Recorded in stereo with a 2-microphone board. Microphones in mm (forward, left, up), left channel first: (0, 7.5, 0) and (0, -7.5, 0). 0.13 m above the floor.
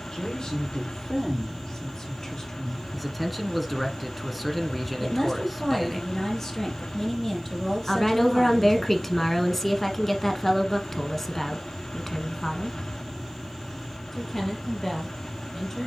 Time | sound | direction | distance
0.1 | a woman speaking | 40° left (ahead or behind) | 4 m
2.9 | a man speaking | centre (ahead or behind) | 1.2 m
5.0 | a woman speaking | 25° left (ahead or behind) | 4 m
7.9 | a woman speaking | 15° left (ahead or behind) | 1.0 m
14.1 | a woman speaking | 20° left (ahead or behind) | 3 m